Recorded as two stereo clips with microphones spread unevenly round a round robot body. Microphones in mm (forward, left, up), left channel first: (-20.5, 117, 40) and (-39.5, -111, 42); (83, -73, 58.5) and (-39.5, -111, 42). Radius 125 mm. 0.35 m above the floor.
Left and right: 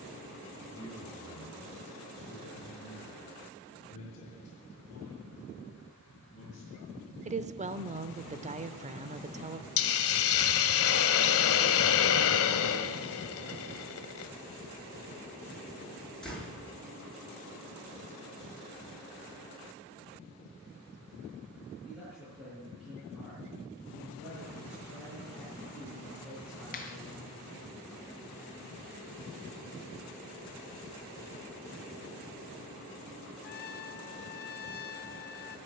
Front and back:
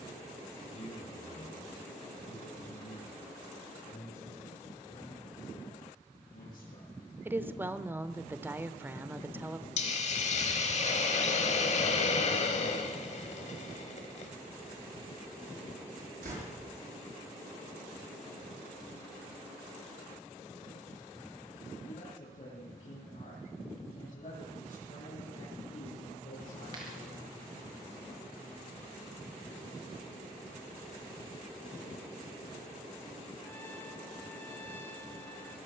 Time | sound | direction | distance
0.7 | a man speaking | 15° left | 1.7 m
7.2 | a woman speaking | 120° right | 0.9 m
9.8 | a hiss | 60° left | 1.0 m
16.2 | a door slam | 170° left | 5 m
21.8 | a man speaking | 5° right | 6.5 m
26.7 | a clap | 135° left | 2.5 m
33.4 | a trumpet | 95° left | 0.6 m